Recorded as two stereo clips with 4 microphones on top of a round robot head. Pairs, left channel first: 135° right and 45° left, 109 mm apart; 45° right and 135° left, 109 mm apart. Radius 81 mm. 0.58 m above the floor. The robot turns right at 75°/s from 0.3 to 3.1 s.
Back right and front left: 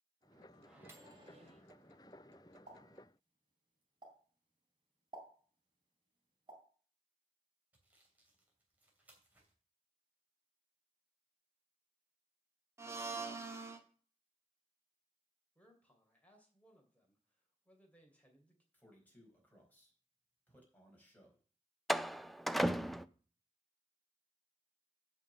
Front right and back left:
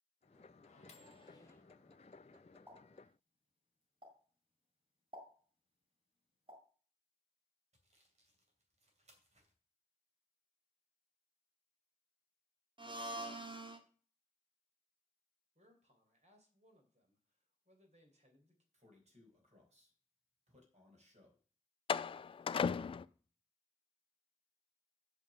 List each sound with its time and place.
0.7 s a microwave: 45° right, 2.5 m; by 1.6 s 30° left, 2.5 m
2.7 s a pop: 60° left, 3 m; by 6.6 s 95° left, 3 m
7.7 s sawing: 120° left, 3 m
12.8 s a blender: 105° left, 1.5 m
15.6 s a man speaking: 145° left, 2.5 m
18.7 s a man speaking: 150° left, 4.5 m
21.9 s a door slam: 45° right, 0.5 m